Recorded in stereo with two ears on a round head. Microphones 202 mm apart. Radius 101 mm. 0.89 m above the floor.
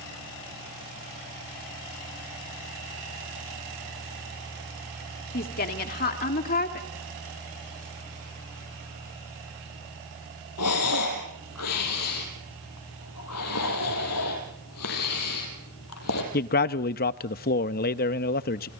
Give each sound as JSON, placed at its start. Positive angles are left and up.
{"t": 5.3, "sound": "a woman speaking", "side_deg": 40, "distance_m": 2.0}
{"t": 10.6, "sound": "breathing", "side_deg": 80, "distance_m": 6.0}
{"t": 16.3, "sound": "a man speaking", "side_deg": 40, "distance_m": 0.7}